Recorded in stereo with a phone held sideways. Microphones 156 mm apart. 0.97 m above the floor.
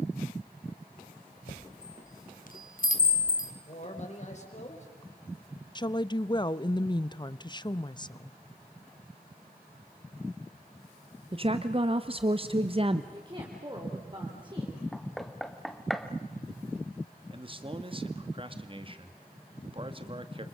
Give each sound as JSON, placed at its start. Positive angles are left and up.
{"t": 1.5, "sound": "a chime", "side_deg": 60, "distance_m": 1.9}
{"t": 3.7, "sound": "a man speaking", "side_deg": 50, "distance_m": 5.0}
{"t": 5.8, "sound": "a woman speaking", "side_deg": 30, "distance_m": 0.7}
{"t": 11.3, "sound": "a woman speaking", "side_deg": -35, "distance_m": 0.9}
{"t": 13.1, "sound": "a woman speaking", "side_deg": -30, "distance_m": 3.0}
{"t": 14.9, "sound": "knocking", "side_deg": 0, "distance_m": 1.3}
{"t": 17.3, "sound": "a man speaking", "side_deg": -35, "distance_m": 1.8}